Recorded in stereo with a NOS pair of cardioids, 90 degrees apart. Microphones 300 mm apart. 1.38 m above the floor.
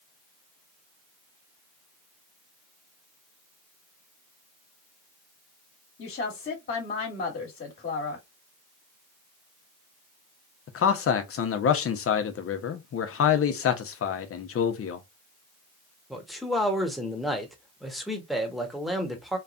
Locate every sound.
6.0 s a woman speaking: 35° left, 1.5 m
10.7 s a man speaking: 50° left, 0.9 m
16.1 s a man speaking: straight ahead, 1.2 m